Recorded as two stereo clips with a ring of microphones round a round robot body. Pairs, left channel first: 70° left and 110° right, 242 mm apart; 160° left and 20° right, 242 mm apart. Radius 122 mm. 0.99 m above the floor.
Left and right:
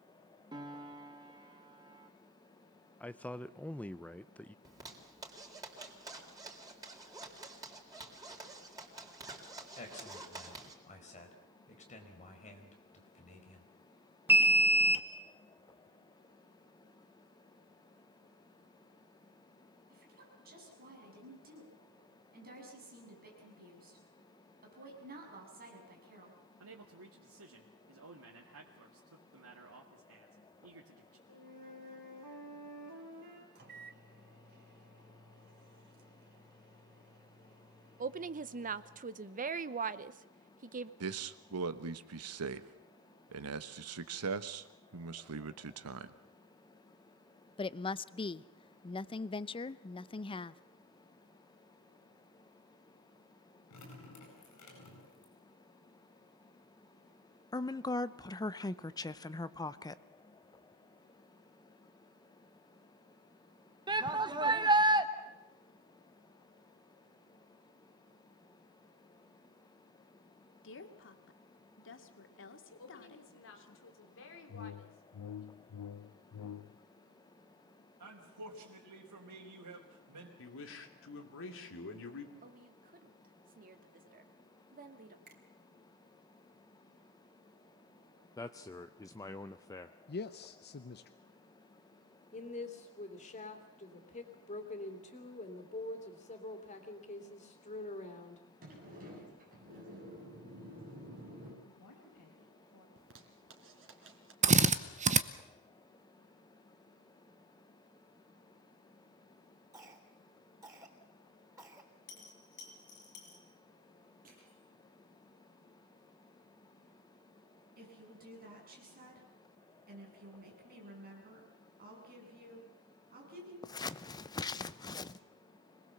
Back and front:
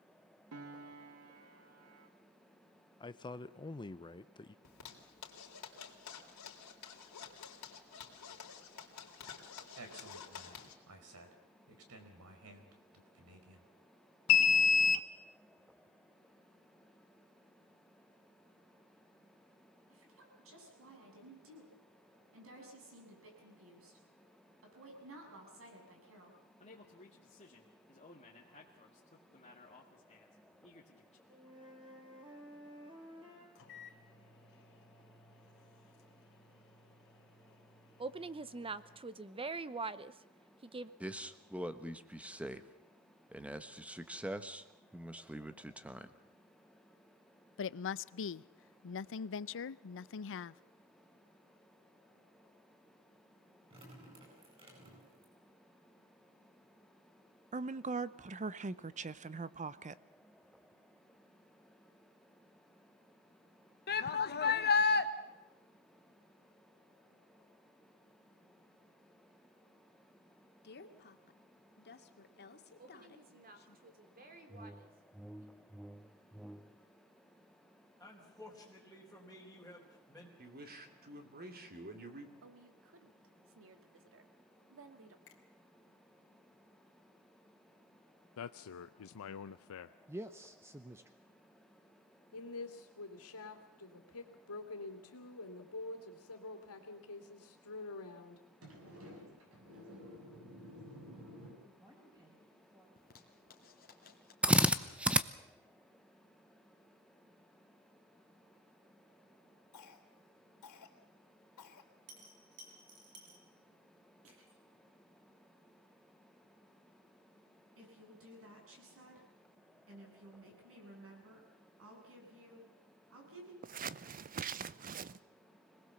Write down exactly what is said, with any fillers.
I thought it only right that you... Excellent, man, I said, extending my hand to the Canadian. I forgot just why I didn't do it, and Darcy seemed a bit confused. A point not lost sight of by Carol. Unable to reach a decision, his own men at Hagfors took the matter off his hands, eager to do justice. Opening his mouth to its very widest, he gave... This will at least be safe, and as to success, we must leave it to time. But it must be. Nothing venture, nothing have. Ermengarde put her handkerchief in her pocket. Dear Papa, das were Elsie Dottie. Unfortunately for me, you have meant he wished to embrace you, and you re- Only you couldn't, sneered the visitor. Then lead him. That, sir, is my own affair. Yes, said Mister In this were the shaft of a pick broken in two and the boards of several packing cases strewn around. If you will do that, she said, and if you'll make me remember, I'll give you, I'll give you...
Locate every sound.
0.5 s a piano: 40° right, 2.0 m
3.0 s a man speaking: 140° left, 0.6 m
4.7 s a zipper: 170° left, 3.5 m
9.8 s a man speaking: 5° left, 4.5 m
14.3 s an alarm: 165° left, 0.8 m
19.9 s a woman speaking: 60° right, 7 m
26.6 s a man speaking: 140° right, 2 m
31.3 s a flute: 95° right, 5.5 m
33.5 s a microwave: 165° right, 3 m
38.0 s a woman speaking: 80° right, 0.8 m
41.0 s a man speaking: 105° right, 1.3 m
47.6 s a woman speaking: 135° left, 0.6 m
53.7 s dripping: 45° left, 8.5 m
57.5 s a woman speaking: 5° left, 0.7 m
63.9 s a shout: straight behind, 1.1 m
70.6 s a woman speaking: 110° left, 2 m
72.8 s a woman speaking: 30° left, 3.5 m
74.5 s a whoosh: 65° left, 0.5 m
78.0 s a man speaking: 115° right, 4 m
80.4 s a man speaking: 30° left, 3 m
82.4 s a woman speaking: 55° right, 2 m
85.3 s a finger snap: 165° right, 3 m
88.4 s a man speaking: 145° left, 0.6 m
90.1 s a man speaking: 50° left, 0.8 m
92.3 s a woman speaking: 130° left, 2.5 m
98.6 s a sliding door: 55° right, 7.5 m
101.6 s a woman speaking: 55° left, 4.5 m
103.0 s a zipper: 150° right, 2.5 m
104.4 s a drill: 105° right, 0.8 m
109.7 s a cough: 170° left, 4 m
112.1 s a dropped coin: 20° left, 5 m
114.2 s crushing: 55° right, 8.5 m
117.8 s a woman speaking: 60° right, 8 m
123.6 s scissors: 5° left, 0.6 m